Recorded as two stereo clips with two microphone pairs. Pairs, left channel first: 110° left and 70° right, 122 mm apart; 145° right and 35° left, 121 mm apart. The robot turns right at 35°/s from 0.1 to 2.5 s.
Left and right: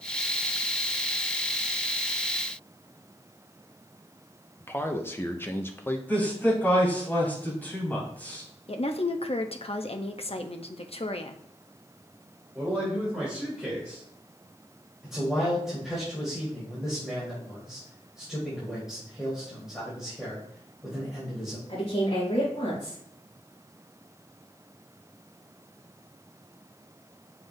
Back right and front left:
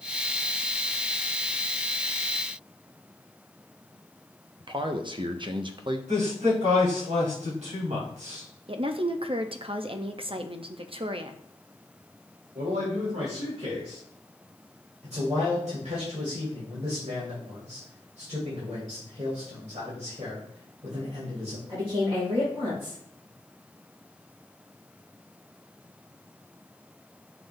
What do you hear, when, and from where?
4.6 s a man speaking: 45° left, 0.7 m
6.1 s a man speaking: 35° left, 3.5 m
8.7 s a woman speaking: 75° left, 0.6 m
12.6 s a man speaking: 10° left, 3.5 m
15.0 s a man speaking: 15° left, 3.5 m
21.7 s a woman speaking: 70° left, 2.5 m